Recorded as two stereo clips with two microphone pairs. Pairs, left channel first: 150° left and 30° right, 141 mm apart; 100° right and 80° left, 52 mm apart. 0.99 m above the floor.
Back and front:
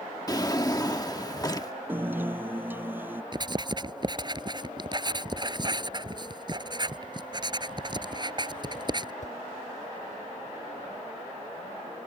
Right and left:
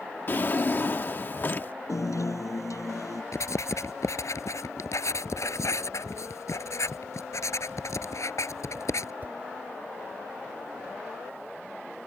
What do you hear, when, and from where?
0.3 s a drawer: 145° right
1.9 s a guitar: 105° right
3.3 s writing: 85° right
9.2 s a whoosh: 135° left